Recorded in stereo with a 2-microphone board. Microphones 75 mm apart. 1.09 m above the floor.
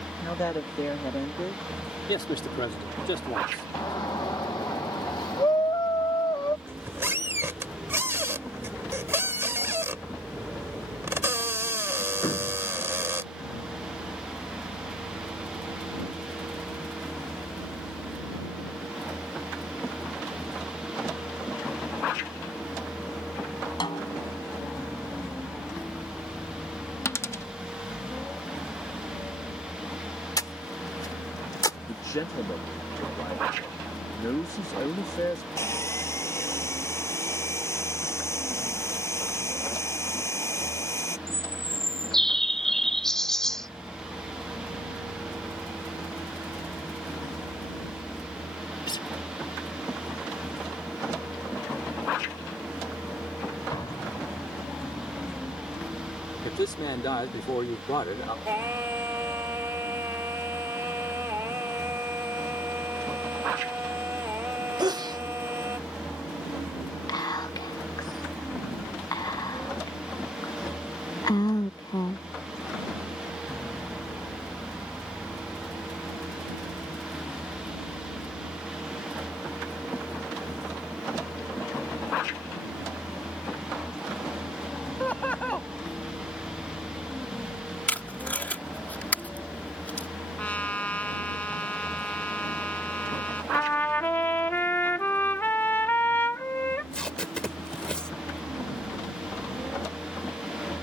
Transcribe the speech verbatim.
Now that affair had ended? Yes, Mister President, just once. Gentleman, right, knows his own affairs. If this man dies before you've brought it, I'll... Okay.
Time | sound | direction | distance
0.2 | a woman speaking | 40° left (ahead or behind) | ?
2.1 | a man speaking | 75° left (ahead or behind) | ?
3.7 | a shout | 65° left (ahead or behind) | ?
6.7 | a squeak | 35° right (ahead or behind) | ?
12.2 | a thud | 70° left (ahead or behind) | ?
23.8 | a snare drum | 90° left | ?
27.1 | a dropped coin | 40° left (ahead or behind) | ?
30.4 | breathing | 55° left (ahead or behind) | ?
31.9 | a man speaking | 50° left (ahead or behind) | ?
35.6 | sawing | 35° left (ahead or behind) | ?
41.3 | a bird | 10° left (ahead or behind) | ?
48.9 | a guitar | 80° left | ?
53.7 | an explosion | 65° left (ahead or behind) | ?
56.4 | a man speaking | 70° left (ahead or behind) | ?
58.5 | singing | 35° right (ahead or behind) | ?
64.8 | a sneeze | 65° right (ahead or behind) | ?
67.1 | whispering | 60° left (ahead or behind) | ?
85.0 | laughter | 20° left (ahead or behind) | ?
87.9 | tape being pulled | 25° left (ahead or behind) | ?
90.4 | a trumpet | 20° left (ahead or behind) | ?
93.5 | a trumpet | 25° left (ahead or behind) | ?
96.9 | tape being pulled | 15° left (ahead or behind) | ?